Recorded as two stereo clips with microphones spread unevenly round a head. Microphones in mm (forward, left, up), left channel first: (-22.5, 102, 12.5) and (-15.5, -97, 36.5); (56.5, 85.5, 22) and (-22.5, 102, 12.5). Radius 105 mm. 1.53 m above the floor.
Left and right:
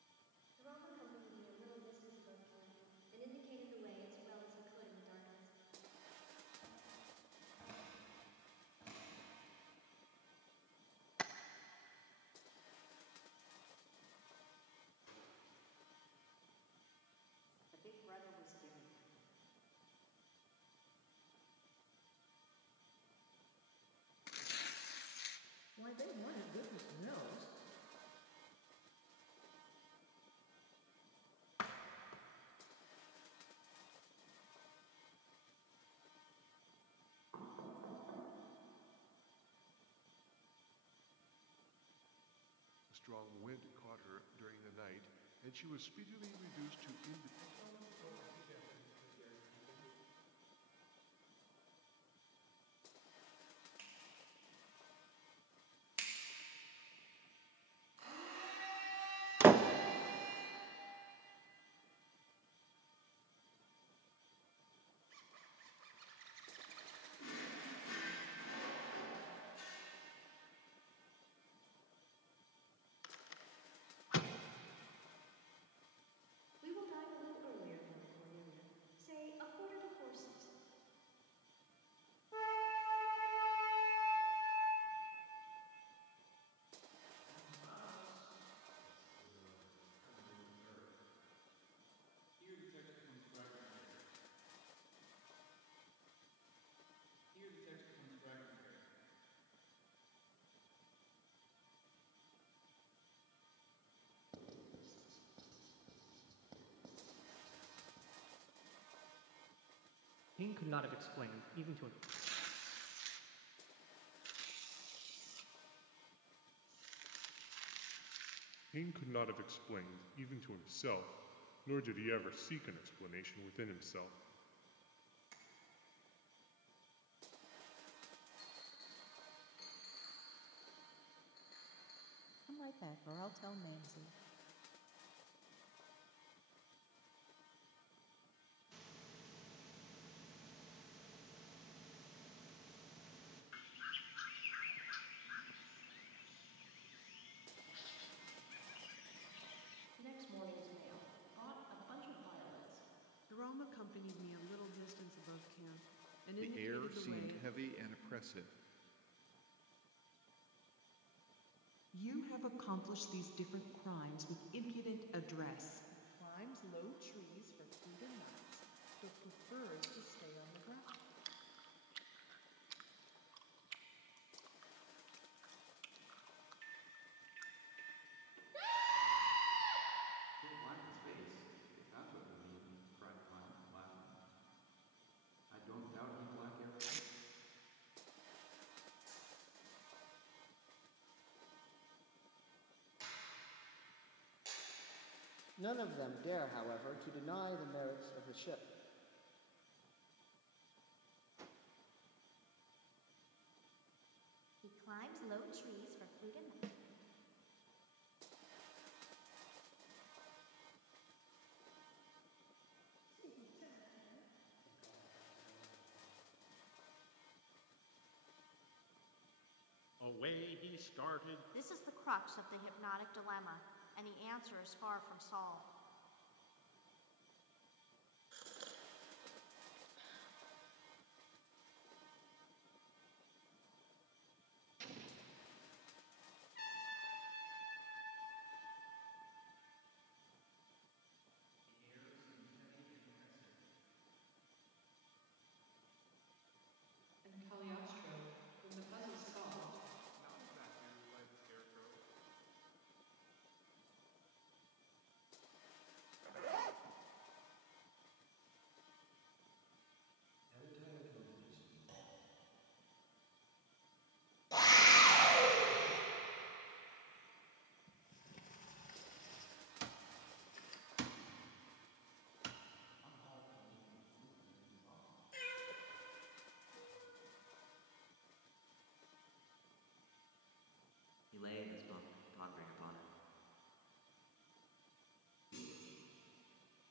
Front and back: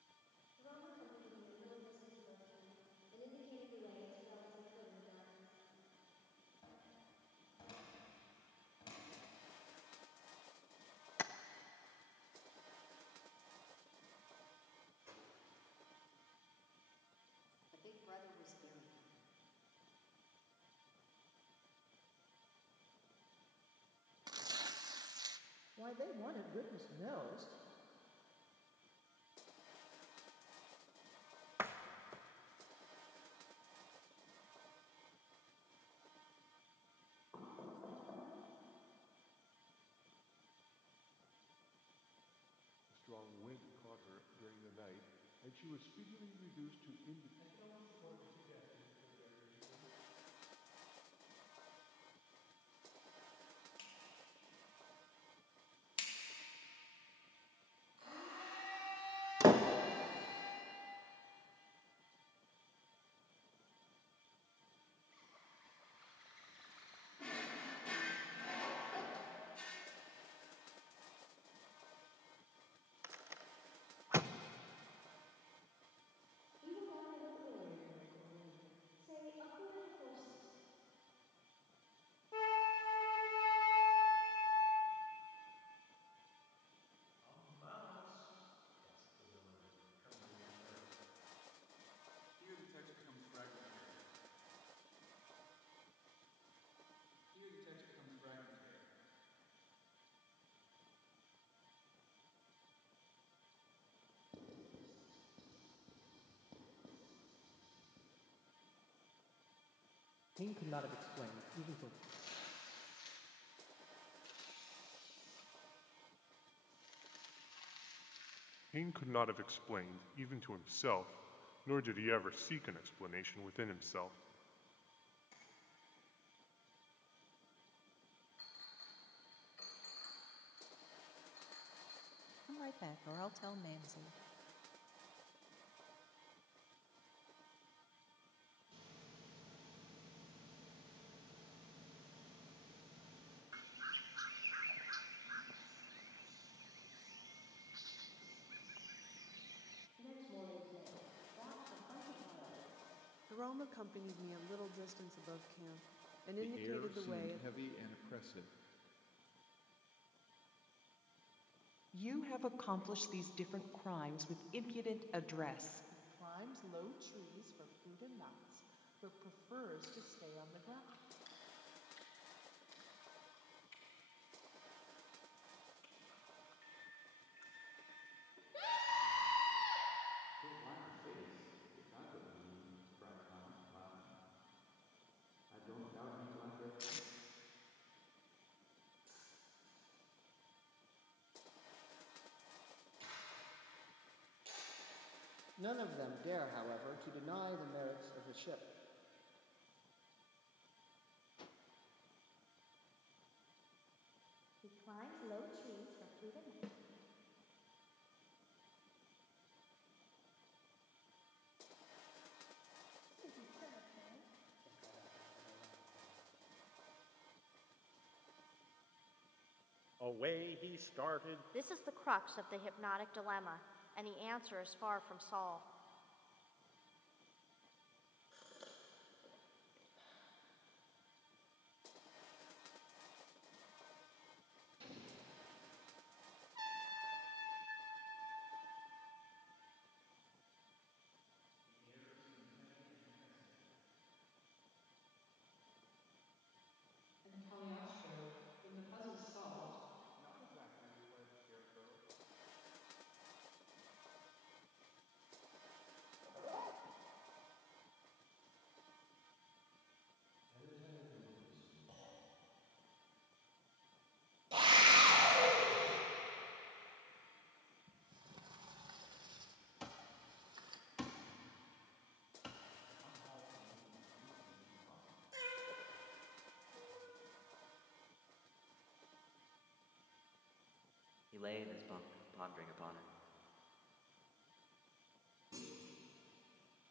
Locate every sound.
0.6 s a woman speaking: 5° right, 7 m; by 5.5 s 75° right, 5 m
6.6 s a cupboard door: 5° left, 6.5 m
11.2 s tapping: straight ahead, 0.6 m
15.1 s a whoosh: 115° left, 4.5 m
17.7 s a woman speaking: 10° left, 3 m
24.3 s tearing paper: 130° left, 0.5 m
25.8 s a man speaking: 125° left, 1.2 m
31.6 s a door slam: 105° left, 1.1 m
37.3 s knocking: 100° right, 5.5 m
42.9 s a man speaking: 95° right, 1.0 m
47.4 s a man speaking: 45° right, 5.5 m
53.8 s a clap: 5° right, 2 m
58.0 s a blender: 145° right, 8 m
59.4 s a door slam: 155° right, 0.8 m
65.1 s a zipper: 100° right, 2.5 m
67.2 s a drawer: 60° left, 2.5 m
73.0 s a rattle: 110° left, 0.7 m
76.6 s a woman speaking: 135° right, 4.5 m
82.3 s a flute: 20° left, 1.3 m
87.2 s a man speaking: 50° left, 9.5 m
92.4 s a man speaking: 35° left, 4 m
97.3 s a man speaking: 150° left, 4.5 m
104.3 s writing: 150° right, 2.5 m
110.4 s a man speaking: 80° right, 0.8 m
112.0 s tearing paper: 60° right, 0.9 m
118.7 s a man speaking: 45° left, 0.5 m
125.3 s tapping: 55° right, 3 m
128.4 s a clink: 45° left, 4 m
132.5 s a woman speaking: 15° left, 0.6 m
138.7 s a hiss: 175° right, 2.5 m
143.5 s a bird: 120° left, 0.5 m
150.0 s a woman speaking: 90° right, 3 m
153.3 s a woman speaking: 115° left, 1.0 m
156.4 s a man speaking: 40° right, 0.8 m
161.9 s a woman speaking: 65° left, 1.3 m
165.9 s a woman speaking: 140° left, 1.6 m
169.8 s chewing: 90° right, 1.2 m
176.6 s a microwave: 110° right, 2.5 m
178.5 s a scream: 15° right, 2.5 m
180.4 s a man speaking: 95° right, 3.5 m
186.8 s tape being pulled: 25° right, 0.9 m
189.1 s a dropped coin: 160° right, 9.5 m
195.6 s a man speaking: 160° left, 1.2 m
201.4 s a whoosh: 15° right, 0.9 m
204.6 s a woman speaking: 100° right, 2.5 m
206.6 s a snare drum: 100° right, 1.0 m
213.1 s a man speaking: 45° left, 2.5 m
220.0 s a man speaking: 110° left, 0.8 m
221.5 s a woman speaking: 95° left, 0.8 m
228.3 s a gasp: 95° right, 1.4 m
234.8 s an explosion: 140° right, 1.6 m
236.6 s a trumpet: 135° left, 4.5 m
241.7 s a man speaking: 105° right, 10 m
247.2 s a woman speaking: 40° right, 5 m
250.2 s a man speaking: 110° right, 3 m
256.2 s a zipper: 130° right, 0.7 m
260.5 s a man speaking: 135° right, 6.5 m
261.9 s a clunk: 135° right, 8 m
264.5 s a scream: 165° left, 3 m
267.9 s a sliding door: 145° left, 1.2 m
269.8 s an alarm clock: 95° right, 1.2 m
273.0 s a man speaking: 20° left, 9 m
275.3 s a cat meowing: 135° left, 2.5 m
281.3 s a man speaking: 100° left, 2 m
285.5 s a clunk: 125° left, 3.5 m